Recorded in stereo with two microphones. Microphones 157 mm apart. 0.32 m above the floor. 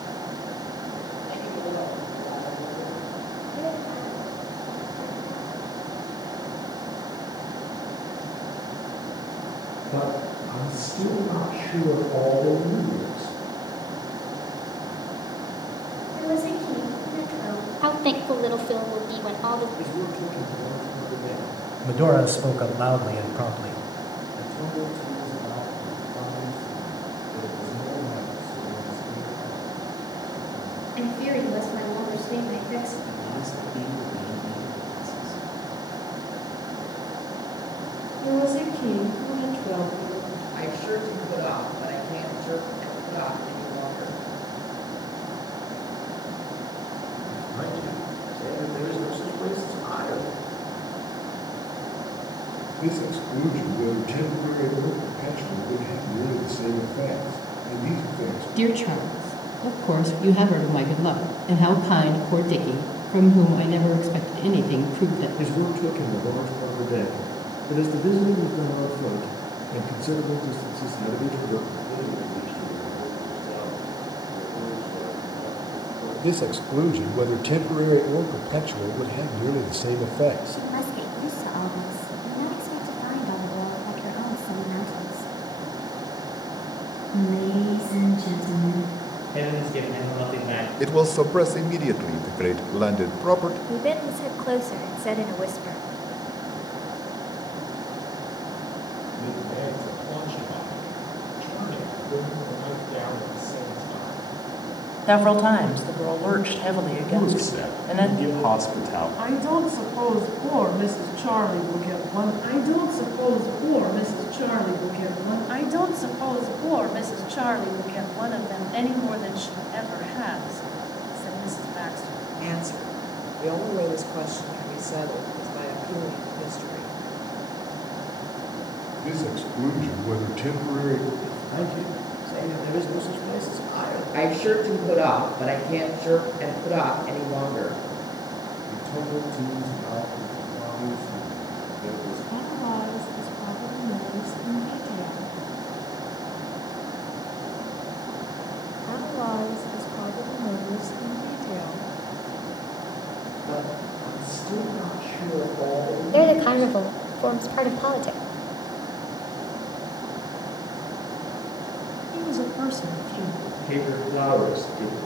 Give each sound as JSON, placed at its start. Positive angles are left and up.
{"t": 1.3, "sound": "a woman speaking", "side_deg": 65, "distance_m": 10.0}
{"t": 3.5, "sound": "a woman speaking", "side_deg": 20, "distance_m": 8.0}
{"t": 9.9, "sound": "a man speaking", "side_deg": 70, "distance_m": 6.0}
{"t": 16.1, "sound": "a woman speaking", "side_deg": 0, "distance_m": 7.0}
{"t": 17.8, "sound": "a woman speaking", "side_deg": -30, "distance_m": 1.0}
{"t": 19.8, "sound": "a man speaking", "side_deg": 75, "distance_m": 6.0}
{"t": 21.8, "sound": "a man speaking", "side_deg": -15, "distance_m": 1.9}
{"t": 24.4, "sound": "a man speaking", "side_deg": 15, "distance_m": 7.0}
{"t": 31.0, "sound": "a woman speaking", "side_deg": 75, "distance_m": 6.0}
{"t": 33.0, "sound": "a man speaking", "side_deg": 25, "distance_m": 10.0}
{"t": 38.2, "sound": "a woman speaking", "side_deg": 40, "distance_m": 7.0}
{"t": 40.5, "sound": "a woman speaking", "side_deg": 75, "distance_m": 5.0}
{"t": 47.2, "sound": "a man speaking", "side_deg": 10, "distance_m": 5.0}
{"t": 52.8, "sound": "a man speaking", "side_deg": 60, "distance_m": 5.0}
{"t": 58.6, "sound": "a woman speaking", "side_deg": 45, "distance_m": 2.0}
{"t": 65.4, "sound": "a man speaking", "side_deg": 70, "distance_m": 4.5}
{"t": 71.7, "sound": "a man speaking", "side_deg": 60, "distance_m": 9.5}
{"t": 76.2, "sound": "a man speaking", "side_deg": -35, "distance_m": 1.0}
{"t": 80.5, "sound": "a woman speaking", "side_deg": 60, "distance_m": 2.0}
{"t": 87.1, "sound": "a woman speaking", "side_deg": 65, "distance_m": 2.0}
{"t": 89.3, "sound": "a man speaking", "side_deg": 55, "distance_m": 4.0}
{"t": 90.8, "sound": "a man speaking", "side_deg": 0, "distance_m": 0.8}
{"t": 93.7, "sound": "a woman speaking", "side_deg": 0, "distance_m": 1.1}
{"t": 99.2, "sound": "a man speaking", "side_deg": 40, "distance_m": 7.0}
{"t": 105.1, "sound": "a woman speaking", "side_deg": 10, "distance_m": 1.8}
{"t": 107.1, "sound": "a man speaking", "side_deg": 20, "distance_m": 2.0}
{"t": 109.2, "sound": "a woman speaking", "side_deg": -15, "distance_m": 2.5}
{"t": 112.4, "sound": "a woman speaking", "side_deg": 70, "distance_m": 4.0}
{"t": 115.5, "sound": "a woman speaking", "side_deg": 0, "distance_m": 2.0}
{"t": 122.4, "sound": "a woman speaking", "side_deg": -20, "distance_m": 1.3}
{"t": 129.0, "sound": "a man speaking", "side_deg": -5, "distance_m": 1.4}
{"t": 131.2, "sound": "a man speaking", "side_deg": 65, "distance_m": 3.5}
{"t": 134.1, "sound": "a woman speaking", "side_deg": -10, "distance_m": 5.5}
{"t": 138.7, "sound": "a man speaking", "side_deg": -10, "distance_m": 5.5}
{"t": 142.3, "sound": "a woman speaking", "side_deg": 40, "distance_m": 2.5}
{"t": 148.9, "sound": "a woman speaking", "side_deg": 20, "distance_m": 1.4}
{"t": 153.5, "sound": "a man speaking", "side_deg": 30, "distance_m": 6.0}
{"t": 156.1, "sound": "a woman speaking", "side_deg": 30, "distance_m": 1.0}
{"t": 162.1, "sound": "a woman speaking", "side_deg": -20, "distance_m": 2.0}
{"t": 163.5, "sound": "a woman speaking", "side_deg": 70, "distance_m": 5.5}